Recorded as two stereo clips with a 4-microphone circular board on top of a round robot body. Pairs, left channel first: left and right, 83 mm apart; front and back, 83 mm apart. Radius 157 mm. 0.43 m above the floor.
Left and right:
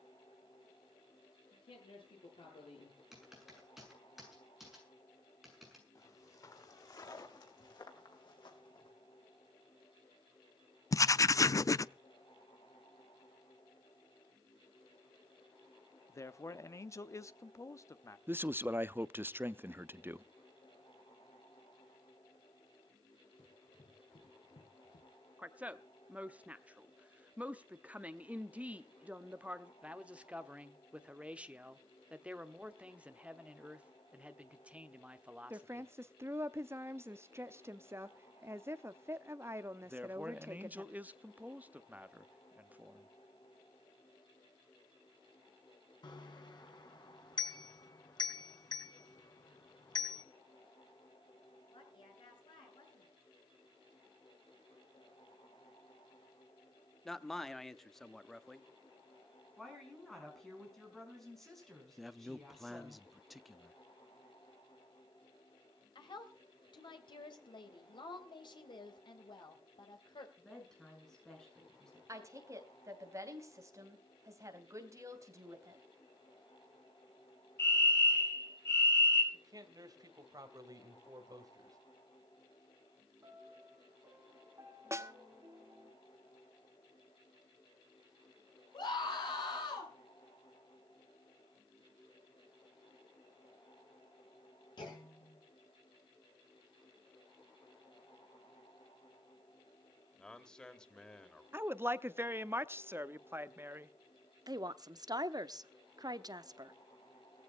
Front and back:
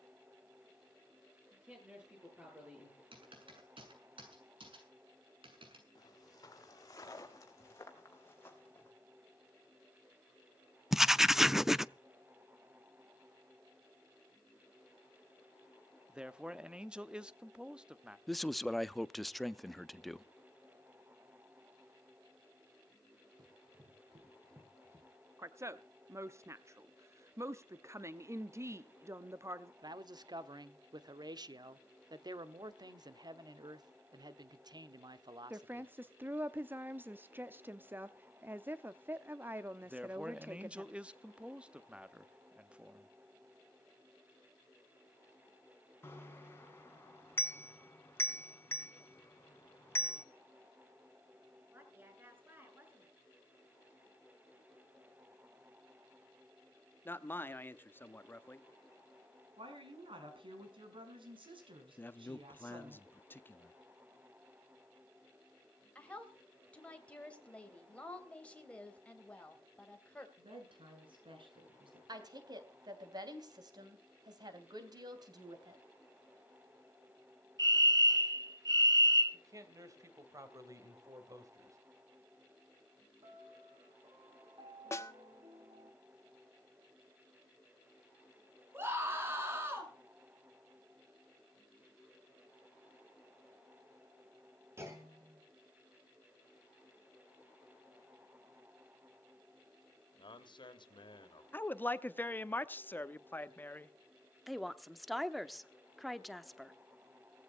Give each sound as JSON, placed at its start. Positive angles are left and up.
{"t": 1.5, "sound": "a man speaking", "azimuth_deg": 115, "distance_m": 9.5}
{"t": 3.1, "sound": "typing on a keyboard", "azimuth_deg": -175, "distance_m": 7.5}
{"t": 6.0, "sound": "footsteps", "azimuth_deg": 45, "distance_m": 5.5}
{"t": 10.9, "sound": "writing", "azimuth_deg": 95, "distance_m": 0.7}
{"t": 16.1, "sound": "a man speaking", "azimuth_deg": 105, "distance_m": 1.2}
{"t": 18.3, "sound": "a man speaking", "azimuth_deg": -85, "distance_m": 0.8}
{"t": 23.4, "sound": "running footsteps", "azimuth_deg": 145, "distance_m": 3.0}
{"t": 25.4, "sound": "a woman speaking", "azimuth_deg": -150, "distance_m": 0.9}
{"t": 29.8, "sound": "a man speaking", "azimuth_deg": -160, "distance_m": 1.3}
{"t": 35.5, "sound": "a woman speaking", "azimuth_deg": -130, "distance_m": 0.9}
{"t": 39.8, "sound": "a man speaking", "azimuth_deg": -125, "distance_m": 1.0}
{"t": 46.0, "sound": "a bicycle bell", "azimuth_deg": 60, "distance_m": 4.0}
{"t": 51.7, "sound": "a woman speaking", "azimuth_deg": 115, "distance_m": 9.5}
{"t": 57.0, "sound": "a man speaking", "azimuth_deg": 10, "distance_m": 1.5}
{"t": 59.6, "sound": "a woman speaking", "azimuth_deg": 175, "distance_m": 6.0}
{"t": 62.0, "sound": "a man speaking", "azimuth_deg": 0, "distance_m": 0.7}
{"t": 66.0, "sound": "a woman speaking", "azimuth_deg": 75, "distance_m": 3.0}
{"t": 70.4, "sound": "a woman speaking", "azimuth_deg": 175, "distance_m": 8.0}
{"t": 72.1, "sound": "a woman speaking", "azimuth_deg": -145, "distance_m": 3.5}
{"t": 77.6, "sound": "a fire alarm", "azimuth_deg": 145, "distance_m": 6.0}
{"t": 79.3, "sound": "a man speaking", "azimuth_deg": -130, "distance_m": 2.5}
{"t": 83.2, "sound": "a piano", "azimuth_deg": -145, "distance_m": 5.0}
{"t": 84.9, "sound": "a snare drum", "azimuth_deg": -45, "distance_m": 1.9}
{"t": 88.7, "sound": "a scream", "azimuth_deg": 120, "distance_m": 8.0}
{"t": 94.8, "sound": "a clunk", "azimuth_deg": 120, "distance_m": 7.0}
{"t": 100.2, "sound": "a man speaking", "azimuth_deg": 10, "distance_m": 2.5}
{"t": 101.5, "sound": "a woman speaking", "azimuth_deg": -50, "distance_m": 1.2}
{"t": 104.5, "sound": "a woman speaking", "azimuth_deg": -90, "distance_m": 1.2}